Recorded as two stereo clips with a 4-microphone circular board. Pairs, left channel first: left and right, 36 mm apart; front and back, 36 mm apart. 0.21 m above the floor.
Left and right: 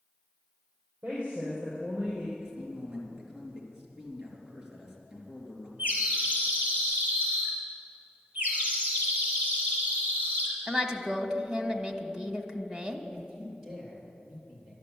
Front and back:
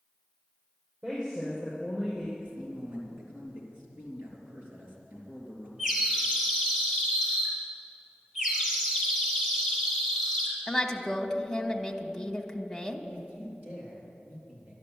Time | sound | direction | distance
1.0 | a woman speaking | 130° right | 5 m
2.4 | a man speaking | 160° right | 3.5 m
5.8 | a bird | 125° right | 4.5 m
10.7 | a woman speaking | 90° right | 1.3 m
13.1 | a man speaking | 160° right | 5 m